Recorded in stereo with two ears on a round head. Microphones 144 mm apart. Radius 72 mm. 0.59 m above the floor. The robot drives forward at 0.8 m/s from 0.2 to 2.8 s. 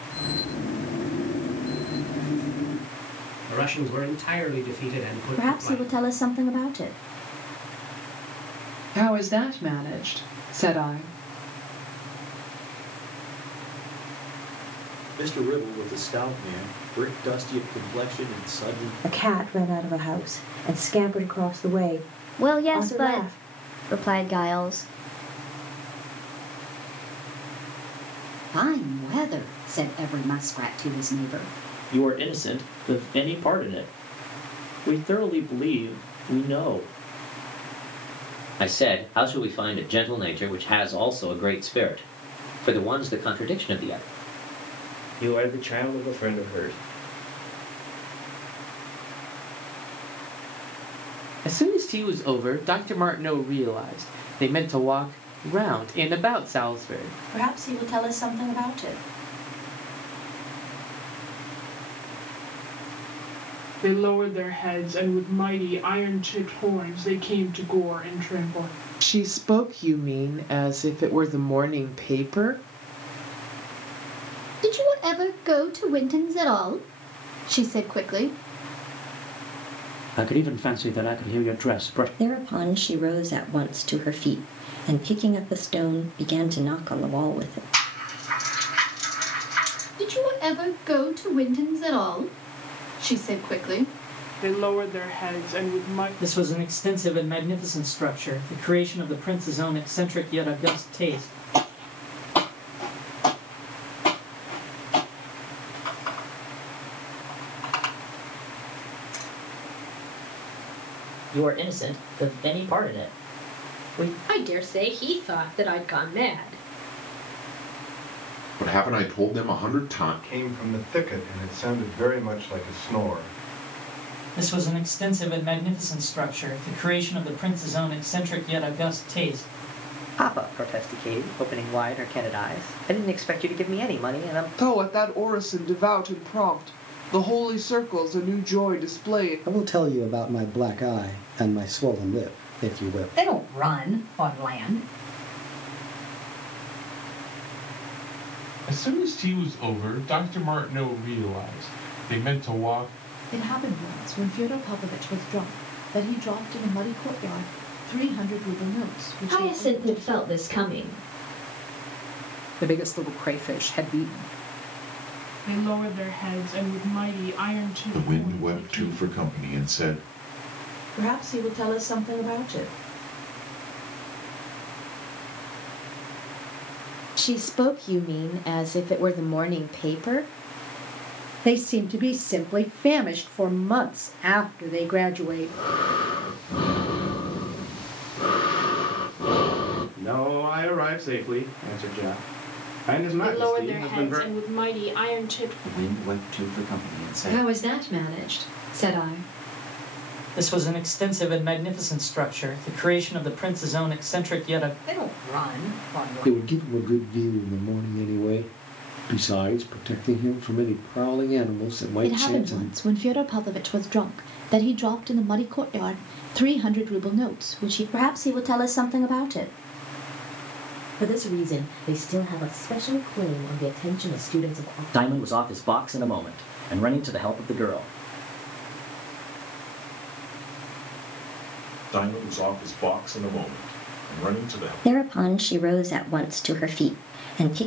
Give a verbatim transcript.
The Russians were entirely defeated and put Perhaps he will tell us something about it. How is that managed? Said I. Mister Ribble was a stout man, brick dusty of complexion and sudden... A cat ran out of a house and scampered across the way. Well, yes, Arthur but... laughed. Replied Giles. Fine weather, said every muskrat to his neighbor. You are innocent of any part in it. We thoroughly believe we know. I said, how shall we find a gentle nature which has also a great spirit? For the one's the contradiction of the other. You are the child of a friend of hers. As soon as tea was over, Doctor Martineau realized they meant to walk round and about Salisbury. Perhaps he will tell us something about it. They lowered their heads, and with mighty iron-tipped horns they came to gore and trample. She spoke, you mean, as if it were the morning paper? Did you ever go to Winton's at all? She said quickly. I could even fancy that I could hear your dress brush. Thereupon she rose at once to her feet, and picking up a stone, began to knock on the wall with it. Did you ever go to Winton's at all? She said quickly. They lowered their heads, and with much... This was an extensive and magnificent structure, the creation of the prince's own eccentric yet august taste. You are innocent of any part in it. We... I dare say he thought that I'd gone mad. But haven't I told them a hundred times? Came from the thicket, and it sounded very much like a snore. This was an extensive and magnificent structure, the creation of the prince's own eccentric yet august taste. Papa, protested Katie, opening wide her candid eyes. I didn't expect you to give me any money, and I'm... Oh, at that orison devout and prompt, the holy circles a new joy displayed. I will tell you about my black eye and my swollen lip, if you will. They don't run on land. As soon as tea was over, Doctor Martineau realized they meant to walk. It happened once when Fyodor Pavlovich was drunk that he dropped in a muddy courtyard three hundred ruble notes. Which Hyacinth had felt this coming. The biggest little crayfish had beaten. They lowered their heads, and with mighty iron tipped... The wind wept too for company and said, Perhaps he will tell us something about it. She spoke, you mean, as if it were the morning paper? They seem to be simply famished for months after they graduate. No, I arrived safely, answered Jack. And His Majesty they lowered their has heads, been and with mighty iron-tipped... The wind wept too for company and said... How is that managed? Said I. This was an extensive and magnificent structure, the creation of the prince's own eccentric yet a... They don't run. It would give him a good view in the morning anyway. Besides, protecting him from any prowling animals that might chance him. It happened once when Fyodor Pavlovich was drunk that he dropped in the muddy courtyard three hundred ruble notes, which he... Perhaps he will tell us something about it. For this reason, they still have a special claim on the attention of students of art. Diamond was off his box in a moment, and running to the help of the girl. Diamond was off his box in a moment, and running to the help. Thereupon she rose at once to her feet, and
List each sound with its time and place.
3.5 s a man speaking: 50° left (ahead or behind), 2.5 m
5.4 s a woman speaking: 20° left (ahead or behind), 0.7 m
8.9 s a woman speaking: 20° right (ahead or behind), 1.2 m
15.2 s a man speaking: 35° right (ahead or behind), 1.8 m
19.0 s a woman speaking: 15° right (ahead or behind), 1.1 m
22.4 s a woman speaking: 10° left (ahead or behind), 0.6 m
28.5 s a woman speaking: 25° right (ahead or behind), 1.2 m
31.9 s a man speaking: 40° left (ahead or behind), 1.0 m
38.6 s a man speaking: 30° left (ahead or behind), 1.3 m
45.2 s a man speaking: 45° left (ahead or behind), 1.6 m
51.5 s a man speaking: 15° right (ahead or behind), 0.9 m
57.3 s a woman speaking: 5° right (ahead or behind), 3.5 m
63.8 s a woman speaking: 10° right (ahead or behind), 1.6 m
69.0 s a woman speaking: 20° right (ahead or behind), 0.6 m
74.6 s a woman speaking: 25° right (ahead or behind), 0.8 m
80.2 s a man speaking: 30° left (ahead or behind), 0.7 m
82.2 s a woman speaking: 35° right (ahead or behind), 0.6 m
87.7 s a rattle: centre (ahead or behind), 3 m
90.0 s a woman speaking: centre (ahead or behind), 2 m
94.4 s a woman speaking: 10° left (ahead or behind), 0.7 m
96.2 s a man speaking: 5° left (ahead or behind), 3 m
100.7 s footsteps: 60° right (ahead or behind), 1.0 m; by 105.8 s 40° left (ahead or behind), 3.5 m
105.8 s a running tap: 25° left (ahead or behind), 3.5 m
111.3 s a man speaking: 25° right (ahead or behind), 1.8 m
114.3 s a woman speaking: 65° right (ahead or behind), 1.6 m
118.6 s a man speaking: 25° left (ahead or behind), 1.1 m
120.2 s a man speaking: centre (ahead or behind), 3.5 m
124.4 s a man speaking: centre (ahead or behind), 3 m
130.2 s a man speaking: 5° left (ahead or behind), 0.9 m
134.6 s a woman speaking: 25° left (ahead or behind), 0.9 m
139.5 s a man speaking: 25° right (ahead or behind), 0.8 m
143.2 s a woman speaking: 10° right (ahead or behind), 3.5 m
148.7 s a man speaking: 5° left (ahead or behind), 3.5 m
153.3 s a woman speaking: 20° left (ahead or behind), 1.2 m
159.3 s a woman speaking: 35° right (ahead or behind), 2 m
162.6 s a woman speaking: 15° left (ahead or behind), 0.6 m
165.5 s a woman speaking: 5° right (ahead or behind), 4 m
167.9 s a man speaking: 50° right (ahead or behind), 1.6 m
171.0 s a woman speaking: 25° left (ahead or behind), 2.0 m
177.2 s a woman speaking: 25° left (ahead or behind), 0.7 m
181.4 s a woman speaking: 10° right (ahead or behind), 0.8 m
185.3 s breathing: 30° left (ahead or behind), 0.7 m
190.0 s a man speaking: 10° right (ahead or behind), 1.7 m
193.2 s a woman speaking: 35° left (ahead or behind), 1.5 m
195.6 s a man speaking: 20° left (ahead or behind), 3 m
197.3 s a woman speaking: 40° right (ahead or behind), 2 m
200.4 s a man speaking: 5° right (ahead or behind), 1.8 m
204.9 s a woman speaking: 15° right (ahead or behind), 1.9 m
206.2 s a man speaking: 35° left (ahead or behind), 0.8 m
212.0 s a woman speaking: 30° right (ahead or behind), 0.8 m
217.9 s a woman speaking: 20° left (ahead or behind), 0.9 m
221.0 s a woman speaking: 15° left (ahead or behind), 2.5 m
224.9 s a man speaking: 15° right (ahead or behind), 0.8 m
231.9 s a man speaking: 20° left (ahead or behind), 3 m
234.8 s a woman speaking: 5° left (ahead or behind), 0.7 m